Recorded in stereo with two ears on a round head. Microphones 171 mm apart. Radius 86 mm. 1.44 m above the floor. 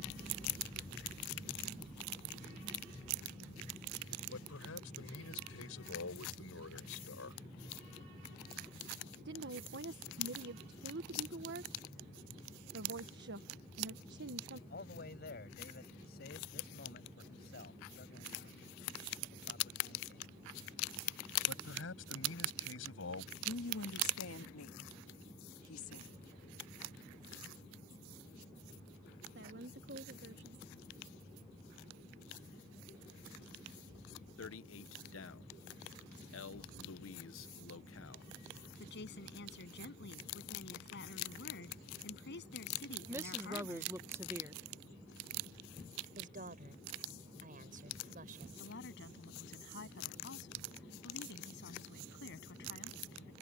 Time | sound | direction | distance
4.3 | a man speaking | 80° left | ?
9.2 | a woman speaking | 65° right (ahead or behind) | ?
14.7 | a man speaking | 50° left (ahead or behind) | ?
21.5 | a man speaking | 80° left | ?
23.3 | a woman speaking | 80° left | ?
29.4 | a woman speaking | 60° right (ahead or behind) | ?
34.4 | a man speaking | 80° left | ?
38.8 | a woman speaking | 65° left (ahead or behind) | ?
43.1 | a woman speaking | 15° right (ahead or behind) | ?
46.1 | a woman speaking | 45° right (ahead or behind) | ?
48.6 | a woman speaking | 65° left (ahead or behind) | ?